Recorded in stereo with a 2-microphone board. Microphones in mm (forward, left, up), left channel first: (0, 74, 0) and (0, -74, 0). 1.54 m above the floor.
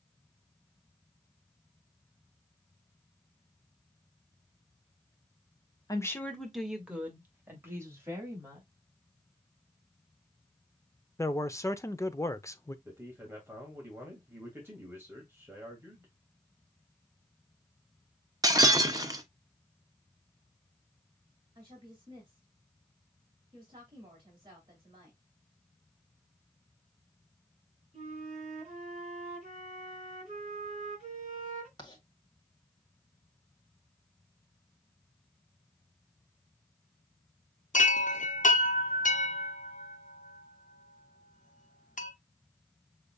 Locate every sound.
5.9 s a woman speaking: 25° left (ahead or behind), 1.1 m; by 8.7 s 20° right (ahead or behind), 4 m
11.2 s a man speaking: 20° left (ahead or behind), 0.6 m
12.8 s a man speaking: 15° right (ahead or behind), 1.9 m
18.4 s breaking glass: 25° right (ahead or behind), 0.8 m
21.6 s a woman speaking: 30° right (ahead or behind), 2 m
27.9 s a flute: 45° right (ahead or behind), 4.5 m
31.8 s writing: 30° left (ahead or behind), 1.8 m
37.7 s a chime: 60° left (ahead or behind), 0.8 m